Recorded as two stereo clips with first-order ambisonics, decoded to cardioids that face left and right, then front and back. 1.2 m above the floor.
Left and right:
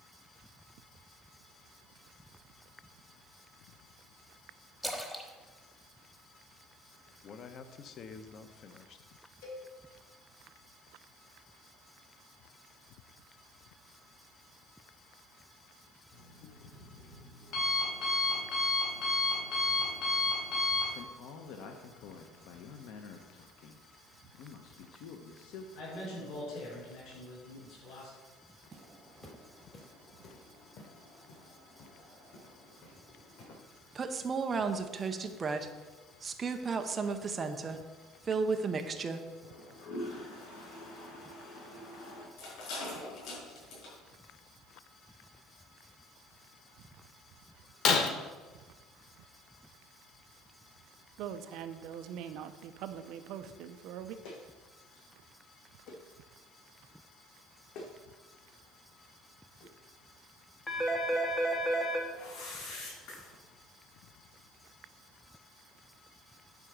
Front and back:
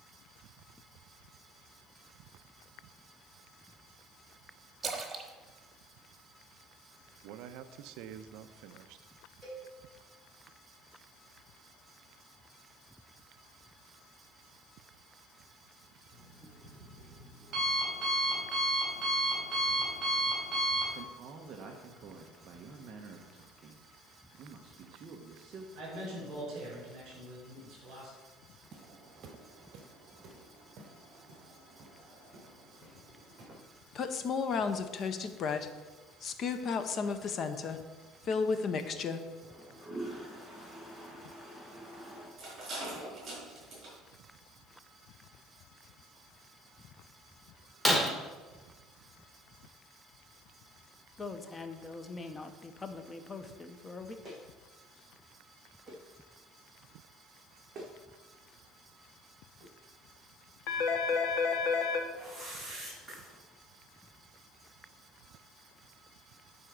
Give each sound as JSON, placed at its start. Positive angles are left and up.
{"t": 4.8, "sound": "a splash", "azimuth_deg": 160, "distance_m": 1.0}
{"t": 7.2, "sound": "a man speaking", "azimuth_deg": 150, "distance_m": 0.6}
{"t": 9.4, "sound": "a cowbell", "azimuth_deg": 85, "distance_m": 4.0}
{"t": 16.1, "sound": "an alarm clock", "azimuth_deg": 120, "distance_m": 4.5}
{"t": 20.9, "sound": "a man speaking", "azimuth_deg": 120, "distance_m": 0.9}
{"t": 25.8, "sound": "a man speaking", "azimuth_deg": 130, "distance_m": 5.5}
{"t": 28.7, "sound": "footsteps", "azimuth_deg": -145, "distance_m": 1.4}
{"t": 34.0, "sound": "a woman speaking", "azimuth_deg": -30, "distance_m": 0.6}
{"t": 39.4, "sound": "a toilet flushing", "azimuth_deg": 80, "distance_m": 2.5}
{"t": 42.4, "sound": "a rattle", "azimuth_deg": 110, "distance_m": 5.5}
{"t": 47.9, "sound": "breaking glass", "azimuth_deg": 80, "distance_m": 1.0}
{"t": 51.2, "sound": "a woman speaking", "azimuth_deg": -75, "distance_m": 0.6}
{"t": 54.2, "sound": "footsteps", "azimuth_deg": 80, "distance_m": 2.5}
{"t": 60.7, "sound": "a phone ringing", "azimuth_deg": 10, "distance_m": 1.1}
{"t": 62.1, "sound": "a whoosh", "azimuth_deg": 90, "distance_m": 5.0}